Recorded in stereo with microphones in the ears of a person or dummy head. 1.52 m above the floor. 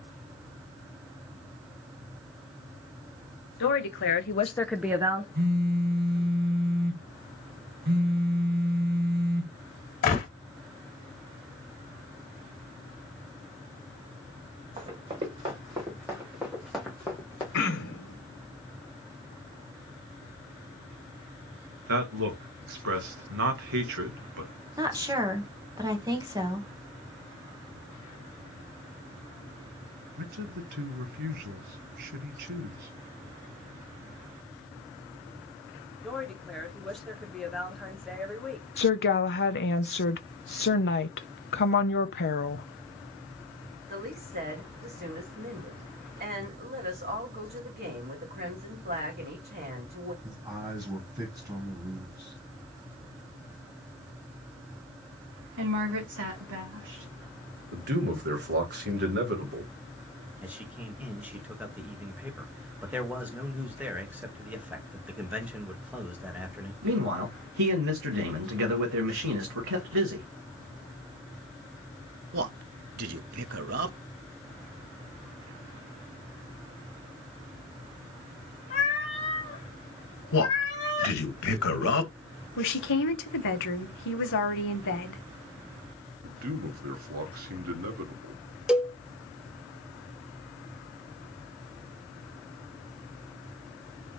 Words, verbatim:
Dory declared he wished there could be a val... That look expressed not hatred, but... Not sure, but I think so. Which of the two refusals should he choose? Dory declared he wished there could be a Valentine's Day every week. Sir Galahad answered, Sir Knight, come on your peril. The least said, the soonest mended. And let us all go to the game with a crimson flag in each hand to what his eyes were fixed on the roofs. And Margaret sat abashed. The doom of their flock seemed inevitable. As she came in, she took up the evening paper, but there was no news there except to the effect that the convention would close that afternoon. Meanwhile, he and Mister Damon, together with their machinist, were kept busy. What? Did you pick her up? What? Did you pick her up? When she came into the bedroom, he was already in bed. The doom of their flock seemed inevitable.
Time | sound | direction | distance
3.6 | a woman speaking | 65° left (ahead or behind) | 1.1 m
5.3 | a phone buzzing | 45° right (ahead or behind) | 0.6 m
10.0 | a gunshot | 55° left (ahead or behind) | 1.2 m
14.8 | running footsteps | 30° right (ahead or behind) | 3 m
17.5 | throat clearing | 70° left (ahead or behind) | 0.9 m
21.9 | a man speaking | 70° right (ahead or behind) | 1.2 m
24.8 | a woman speaking | 15° right (ahead or behind) | 1.5 m
30.1 | a man speaking | 60° right (ahead or behind) | 0.8 m
36.0 | a woman speaking | centre (ahead or behind) | 1.8 m
38.8 | a woman speaking | 50° left (ahead or behind) | 0.5 m
43.9 | a woman speaking | 40° right (ahead or behind) | 2 m
50.2 | a man speaking | 25° right (ahead or behind) | 1.1 m
55.6 | a woman speaking | 70° right (ahead or behind) | 1.6 m
57.7 | a man speaking | 55° right (ahead or behind) | 1.4 m
60.4 | a man speaking | 5° right (ahead or behind) | 1.5 m
66.8 | a man speaking | 75° right (ahead or behind) | 1.0 m
72.3 | a man speaking | 60° right (ahead or behind) | 0.5 m
78.7 | a cat meowing | 30° left (ahead or behind) | 1.7 m
80.3 | a man speaking | 75° left (ahead or behind) | 1.1 m
82.6 | a woman speaking | 65° left (ahead or behind) | 0.8 m
86.2 | a man speaking | 55° right (ahead or behind) | 0.8 m
88.7 | a cowbell | 5° right (ahead or behind) | 0.7 m